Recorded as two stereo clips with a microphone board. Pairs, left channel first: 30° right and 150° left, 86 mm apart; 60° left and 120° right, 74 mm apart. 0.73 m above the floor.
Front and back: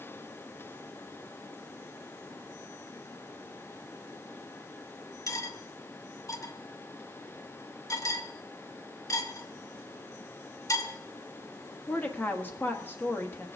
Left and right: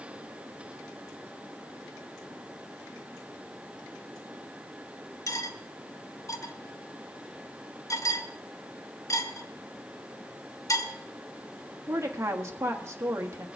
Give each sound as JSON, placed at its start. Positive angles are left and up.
{"t": 5.3, "sound": "cutlery clinking", "azimuth_deg": 20, "distance_m": 1.2}
{"t": 11.9, "sound": "a woman speaking", "azimuth_deg": -90, "distance_m": 1.3}